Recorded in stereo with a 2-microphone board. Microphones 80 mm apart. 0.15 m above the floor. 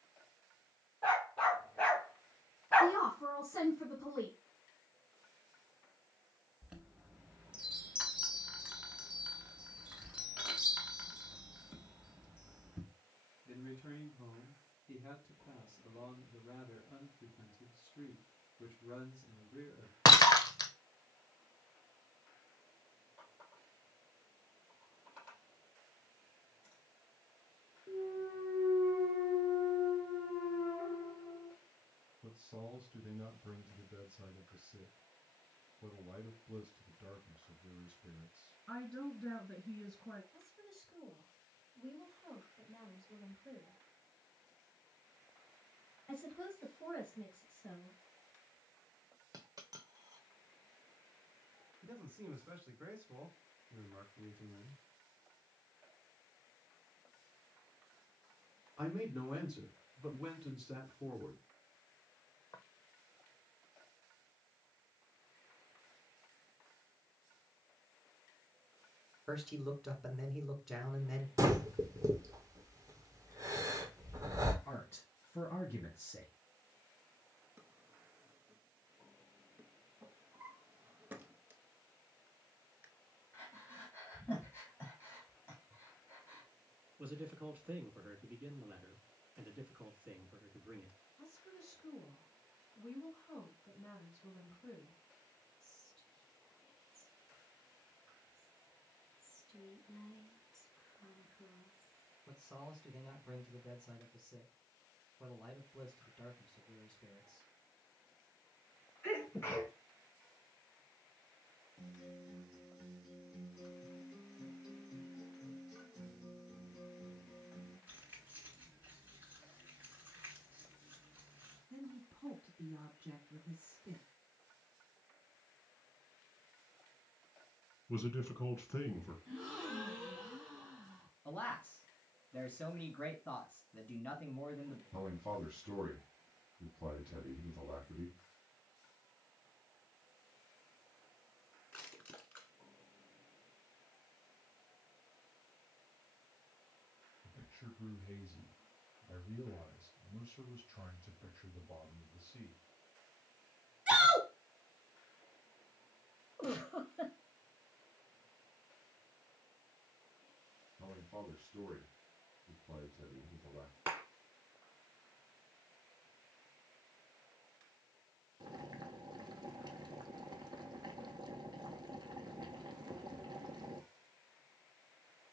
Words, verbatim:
Be off or I'll send for the police. In returning home, he had to pass along the rather unfrequented street which runs in the rear of What souls do they not bring to the bedside of the sick? What a light of bliss to the darkness of weary spirits. I don't doubt that he is quite... As for the school, we will hope that matters will improve. I suppose the forest makes it so. He doesn't seem especially graceful, remarked musingly. I made no answer, but went and sat forward. First he looked up, and then he looked down, and then... Art, for argument's sake. It was a difficult thing for her to begin the letter, and a difficult thing for her to bring it. As for the school, we will hope that matters will improve. Street light, concourse. What solace do they not bring to the bedside of the sick? What a light of bliss to the darkness of weary spirits. Then he poked the object with his stick. Was a difficult thing for... Alas, there are so many great thoughts that do nothing more than the... Telling father's story, replied Teddy with alacrity. The picture grew hazy. I realized Mercer was trying to picture the bottom of the sea. Telling father's story, replied Teddy with a laugh.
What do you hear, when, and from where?
1.0 s a dog barking: 15° left (ahead or behind), 2.5 m; by 3.0 s 10° left (ahead or behind), 0.9 m
2.8 s a woman speaking: 30° left (ahead or behind), 1.7 m
6.6 s a chime: 15° right (ahead or behind), 0.9 m
13.4 s a man speaking: 25° left (ahead or behind), 3 m
20.1 s breaking glass: 55° left (ahead or behind), 0.8 m
23.2 s a running tap: 15° left (ahead or behind), 3 m
27.9 s a clunk: 5° right (ahead or behind), 1.6 m
32.2 s a man speaking: 15° right (ahead or behind), 1.4 m
38.7 s a woman speaking: 5° left (ahead or behind), 2 m
40.3 s a woman speaking: 5° left (ahead or behind), 3.5 m
46.1 s a woman speaking: 15° left (ahead or behind), 3 m
49.3 s a dropped coin: 50° right (ahead or behind), 0.9 m
51.8 s a man speaking: 25° right (ahead or behind), 1.4 m
58.8 s a man speaking: 10° right (ahead or behind), 1.7 m
62.5 s footsteps: 55° left (ahead or behind), 0.9 m
69.3 s a man speaking: 5° right (ahead or behind), 1.2 m
71.4 s breathing: 40° right (ahead or behind), 0.9 m
74.7 s a man speaking: 30° left (ahead or behind), 2.5 m
77.6 s a drawer: 25° right (ahead or behind), 0.6 m
83.3 s breathing: 30° left (ahead or behind), 3.5 m
87.0 s a man speaking: 20° right (ahead or behind), 1.1 m
91.2 s a woman speaking: 15° left (ahead or behind), 1.6 m
95.6 s whispering: 10° left (ahead or behind), 3 m
102.3 s a man speaking: 5° left (ahead or behind), 1.1 m
109.0 s a sneeze: 25° left (ahead or behind), 2 m
111.8 s a guitar: 10° right (ahead or behind), 1.5 m
117.9 s keys jangling: 25° right (ahead or behind), 1.2 m
121.7 s a woman speaking: 20° right (ahead or behind), 1.8 m
127.9 s a man speaking: 35° left (ahead or behind), 1.4 m
129.2 s a gasp: 5° left (ahead or behind), 2.5 m
131.2 s a man speaking: 20° left (ahead or behind), 1.3 m
134.9 s a man speaking: 5° right (ahead or behind), 2 m
141.7 s crushing: 20° left (ahead or behind), 1.3 m
147.2 s a man speaking: 30° left (ahead or behind), 3.5 m
153.9 s a shout: 15° right (ahead or behind), 1.4 m
156.4 s a giggle: 10° left (ahead or behind), 0.9 m
160.8 s a man speaking: 10° right (ahead or behind), 1.9 m
163.9 s a clap: 25° right (ahead or behind), 1.8 m
168.4 s boiling: 65° right (ahead or behind), 0.6 m